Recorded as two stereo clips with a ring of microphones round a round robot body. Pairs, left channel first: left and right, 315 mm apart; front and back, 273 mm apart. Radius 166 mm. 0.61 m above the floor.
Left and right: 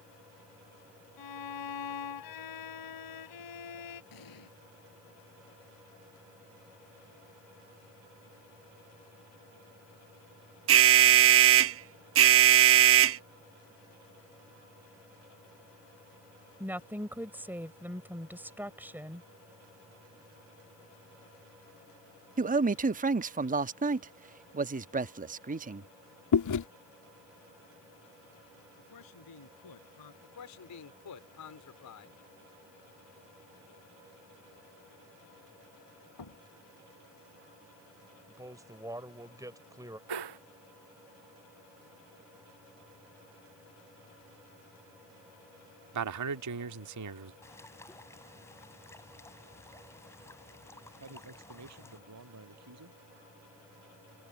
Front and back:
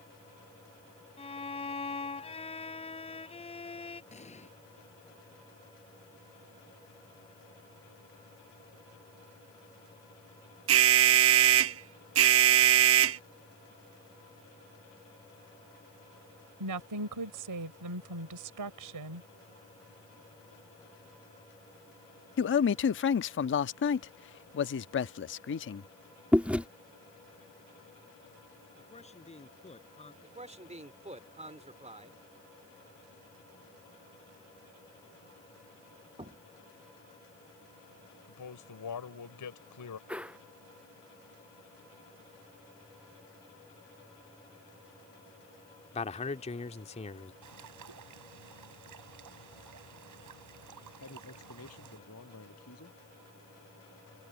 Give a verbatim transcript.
Nothing could save them from destruction. You owe me two francs from last night, was his breathless greeting. The question being put, Han, the question being put, Hans replied. Suppose the water will get clearer. About a hundred juniors and seniors. Any explanations of wrong or accuser?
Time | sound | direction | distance
1.2 | a violin | 70° left | ?
4.1 | an explosion | 65° left | ?
10.7 | an alarm | 140° right | ?
16.6 | a woman speaking | 175° right | ?
22.4 | a man speaking | 30° right | ?
26.3 | chewing | 95° left | ?
28.8 | a man speaking | 65° left | ?
30.2 | a man speaking | 115° left | ?
36.2 | knocking | 110° left | ?
38.3 | a man speaking | 10° right | ?
40.1 | a whoosh | 95° right | ?
45.9 | a man speaking | 65° right | ?
47.4 | a bird | 170° left | ?
51.0 | a man speaking | 50° right | ?